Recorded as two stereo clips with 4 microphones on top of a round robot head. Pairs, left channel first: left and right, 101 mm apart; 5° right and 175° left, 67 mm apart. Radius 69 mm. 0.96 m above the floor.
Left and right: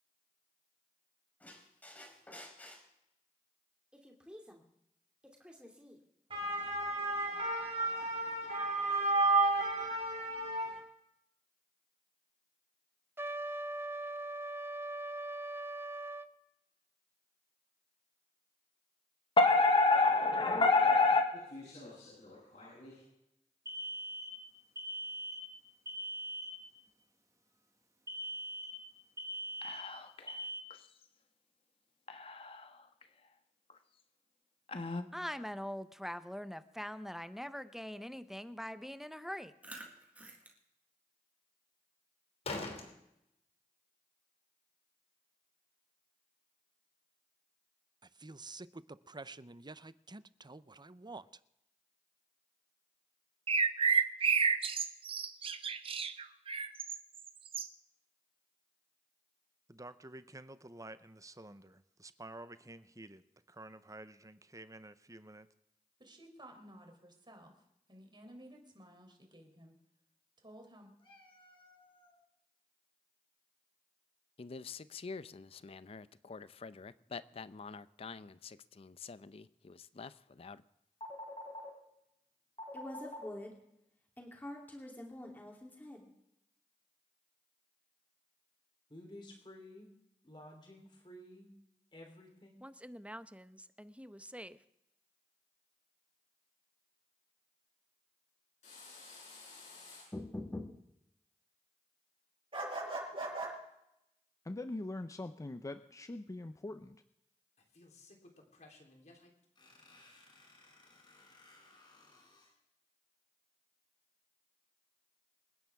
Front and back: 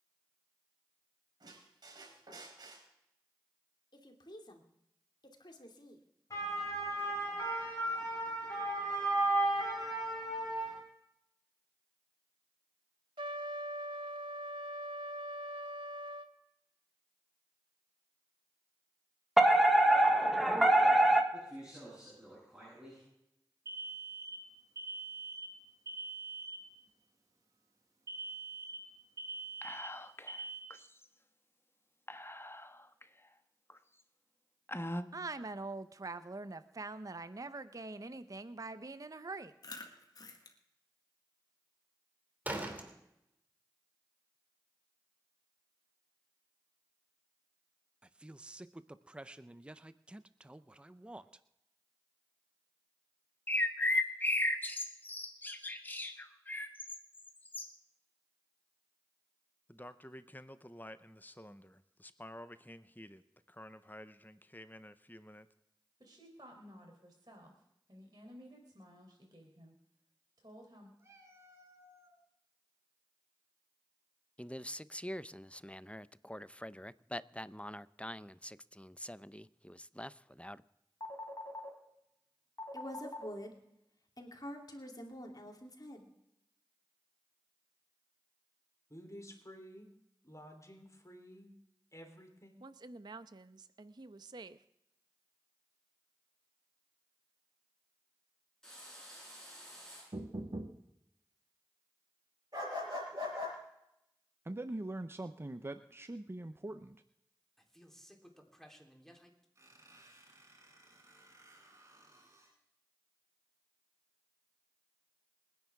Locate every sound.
1.4 s a squeak: 165° left, 4.5 m
3.9 s a woman speaking: 10° right, 2.5 m
6.3 s a siren: 50° right, 3.5 m; by 10.8 s 100° right, 4.5 m
13.2 s a trumpet: 160° right, 0.7 m
19.4 s a fire alarm: 90° left, 2 m
21.3 s a man speaking: 100° left, 9 m
23.6 s an alarm: 145° right, 1.8 m
29.6 s whispering: 50° left, 1.2 m
35.1 s a woman speaking: 175° right, 0.9 m
39.6 s chewing: 15° right, 1.8 m
42.5 s a door slam: 110° left, 3 m
48.0 s a man speaking: 115° right, 0.6 m
53.5 s a bird: 65° right, 0.8 m
59.7 s a man speaking: 50° right, 0.7 m
66.0 s a woman speaking: 135° right, 3.5 m
71.0 s a cat meowing: 130° left, 4 m
74.4 s a man speaking: 70° left, 0.6 m
81.0 s a phone ringing: 35° left, 4 m
82.7 s a woman speaking: 15° left, 3 m
88.9 s a woman speaking: 35° left, 3.5 m
92.6 s a woman speaking: 170° right, 0.7 m
98.6 s frying: 75° left, 9.5 m
100.1 s knocking: 165° left, 1.6 m
102.5 s a dog barking: 130° right, 6.5 m
104.5 s a man speaking: 140° left, 0.7 m
107.6 s a man speaking: 80° left, 3.5 m
109.5 s a squeak: 135° left, 7 m